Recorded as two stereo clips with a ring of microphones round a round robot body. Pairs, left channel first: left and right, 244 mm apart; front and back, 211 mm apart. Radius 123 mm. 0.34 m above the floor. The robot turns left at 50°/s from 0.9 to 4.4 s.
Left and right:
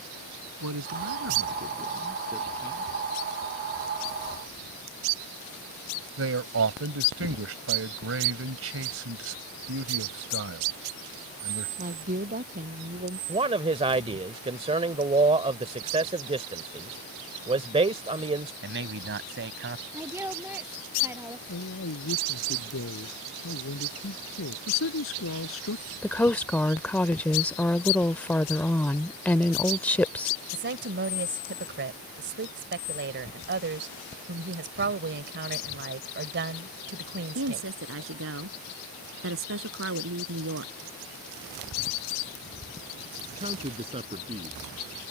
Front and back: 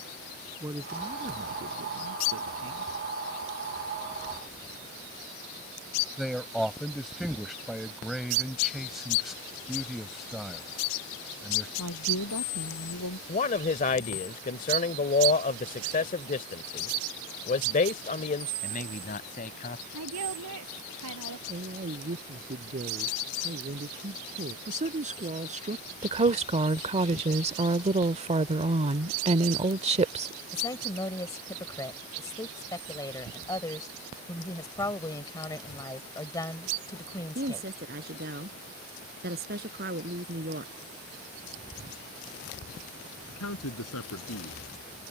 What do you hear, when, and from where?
0.6 s a man speaking: 105° right; by 2.9 s 155° left
6.2 s a man speaking: 90° right
11.8 s a woman speaking: 30° right
13.3 s a man speaking: 35° right
18.6 s a man speaking: 55° right
19.9 s a woman speaking: 170° right
21.5 s a man speaking: 130° left
24.7 s a man speaking: 125° left
26.0 s a woman speaking: 170° left
30.5 s a woman speaking: 70° right
37.4 s a woman speaking: 125° right
43.3 s a man speaking: 25° right